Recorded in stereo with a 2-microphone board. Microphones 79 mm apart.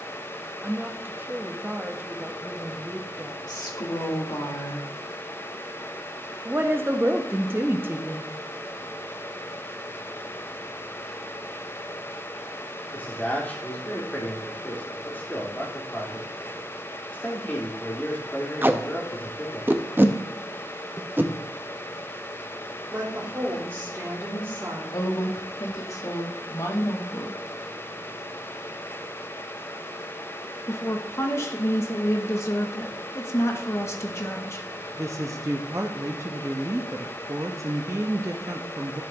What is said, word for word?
Unlock deploy bar to let William read that. Scroll bar. What has the world been doing to you? This dash was very pretty in the first, but still, Doctor Crusher. Thank Katie for a year's pleasure and interrupted the fiddle. Let the whole stand in the sun. Oh, perfect soul, my notebook. If we're punished, it means that we have deserved it. It's not for us to judge. This is due partly to the relief it affords in being different from the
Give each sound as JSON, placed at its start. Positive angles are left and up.
{"t": 0.6, "sound": "a woman speaking", "side_deg": -25, "distance_m": 0.8}
{"t": 3.5, "sound": "a woman speaking", "side_deg": 60, "distance_m": 1.8}
{"t": 6.5, "sound": "a woman speaking", "side_deg": -30, "distance_m": 0.8}
{"t": 12.9, "sound": "a man speaking", "side_deg": 25, "distance_m": 2.5}
{"t": 18.6, "sound": "tape being pulled", "side_deg": -25, "distance_m": 0.6}
{"t": 22.9, "sound": "a woman speaking", "side_deg": -35, "distance_m": 2.0}
{"t": 24.9, "sound": "a woman speaking", "side_deg": 45, "distance_m": 1.5}
{"t": 30.7, "sound": "a woman speaking", "side_deg": 35, "distance_m": 1.1}
{"t": 35.0, "sound": "a woman speaking", "side_deg": -45, "distance_m": 0.6}